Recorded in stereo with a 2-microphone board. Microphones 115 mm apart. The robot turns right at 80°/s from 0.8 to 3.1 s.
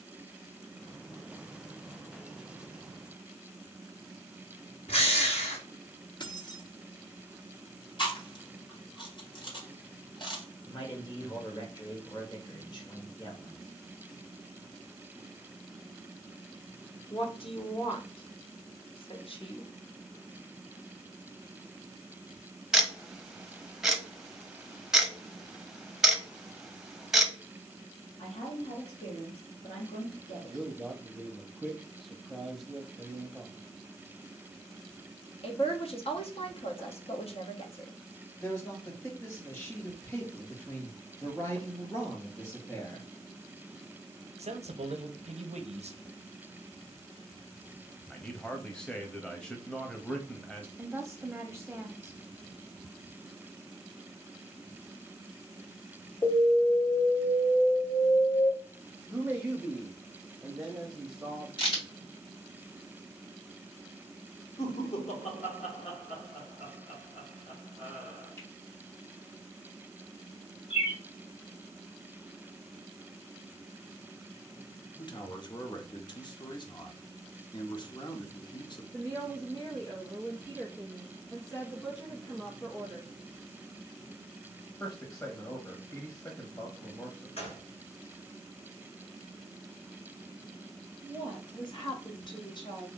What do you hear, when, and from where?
4.9 s a drill: 60° left (ahead or behind), 2.5 m
6.2 s keys jangling: 40° left (ahead or behind), 0.7 m
8.0 s chewing: 45° left (ahead or behind), 1.1 m
10.7 s a man speaking: 40° left (ahead or behind), 1.4 m
17.1 s a woman speaking: 55° left (ahead or behind), 0.9 m
22.7 s ticking: 5° right (ahead or behind), 0.6 m
28.2 s a woman speaking: 75° left (ahead or behind), 1.4 m
30.4 s a man speaking: centre (ahead or behind), 0.7 m
35.4 s a woman speaking: 55° left (ahead or behind), 0.8 m
38.4 s a man speaking: 25° left (ahead or behind), 2 m
44.4 s a man speaking: 70° right (ahead or behind), 0.6 m
48.1 s a man speaking: 10° left (ahead or behind), 0.6 m
50.8 s a woman speaking: centre (ahead or behind), 0.7 m
56.2 s an alarm: 75° left (ahead or behind), 2.5 m
59.1 s a man speaking: 10° right (ahead or behind), 0.6 m
61.6 s a crack: 50° left (ahead or behind), 2.0 m
64.6 s laughter: 70° left (ahead or behind), 1.5 m
68.4 s a finger snap: 30° left (ahead or behind), 2 m
70.7 s a bird: 50° left (ahead or behind), 1.2 m
75.0 s a man speaking: 40° left (ahead or behind), 0.8 m
78.9 s a woman speaking: 25° left (ahead or behind), 1.2 m
84.8 s a man speaking: 30° left (ahead or behind), 1.0 m
87.4 s a gunshot: 65° left (ahead or behind), 2.5 m
91.0 s a woman speaking: 45° left (ahead or behind), 1.2 m